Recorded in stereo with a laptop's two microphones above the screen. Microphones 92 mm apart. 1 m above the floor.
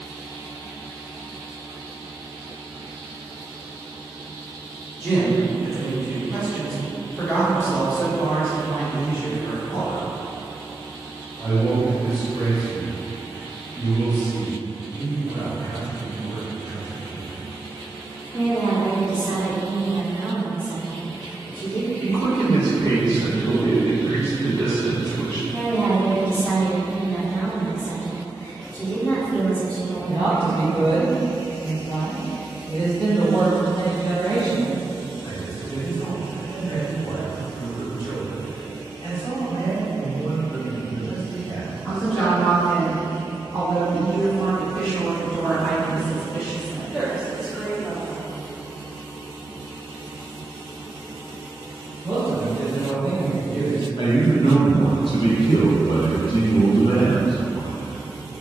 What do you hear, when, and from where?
5.0 s a man speaking: 10° right (ahead or behind), 1.7 m; by 10.0 s 45° left (ahead or behind), 1.0 m
11.4 s a man speaking: centre (ahead or behind), 0.5 m
14.9 s a man speaking: 40° left (ahead or behind), 1.1 m
18.3 s a woman speaking: 55° left (ahead or behind), 1.0 m
22.0 s a man speaking: 60° left (ahead or behind), 0.9 m
25.5 s a woman speaking: 20° left (ahead or behind), 0.8 m
30.0 s a woman speaking: 60° right (ahead or behind), 0.9 m
35.2 s a man speaking: 60° left (ahead or behind), 1.4 m
41.8 s a woman speaking: 5° left (ahead or behind), 1.9 m
46.9 s a woman speaking: 10° right (ahead or behind), 1.5 m
52.0 s a man speaking: 10° left (ahead or behind), 1.4 m
54.0 s a man speaking: 70° left (ahead or behind), 0.6 m